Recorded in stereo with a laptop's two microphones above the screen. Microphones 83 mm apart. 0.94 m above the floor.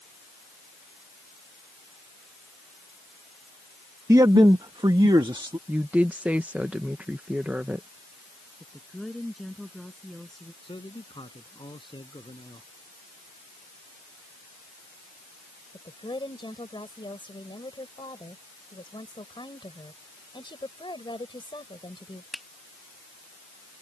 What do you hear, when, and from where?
4.1 s a man speaking: 40° right (ahead or behind); by 5.6 s 70° right (ahead or behind)
5.7 s a woman speaking: 20° right (ahead or behind)
8.6 s a woman speaking: 5° left (ahead or behind)
10.6 s a man speaking: 80° left
15.7 s a woman speaking: 85° left
22.3 s a finger snap: centre (ahead or behind)